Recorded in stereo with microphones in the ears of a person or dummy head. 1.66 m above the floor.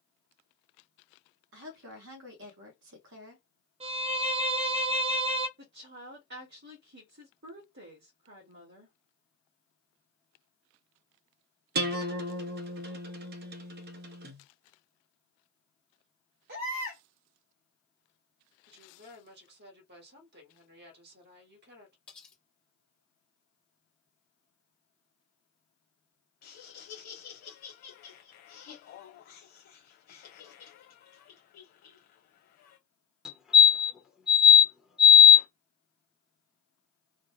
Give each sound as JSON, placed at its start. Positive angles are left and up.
{"t": 1.5, "sound": "a woman speaking", "side_deg": -55, "distance_m": 0.8}
{"t": 3.8, "sound": "a violin", "side_deg": -30, "distance_m": 0.5}
{"t": 5.6, "sound": "a woman speaking", "side_deg": -50, "distance_m": 0.9}
{"t": 11.8, "sound": "a guitar", "side_deg": -50, "distance_m": 0.6}
{"t": 16.5, "sound": "a baby crying", "side_deg": -35, "distance_m": 0.6}
{"t": 18.7, "sound": "a woman speaking", "side_deg": -55, "distance_m": 1.0}
{"t": 22.1, "sound": "cutlery clinking", "side_deg": 10, "distance_m": 1.0}
{"t": 26.4, "sound": "laughter", "side_deg": 55, "distance_m": 1.1}
{"t": 33.2, "sound": "a fire alarm", "side_deg": 0, "distance_m": 0.8}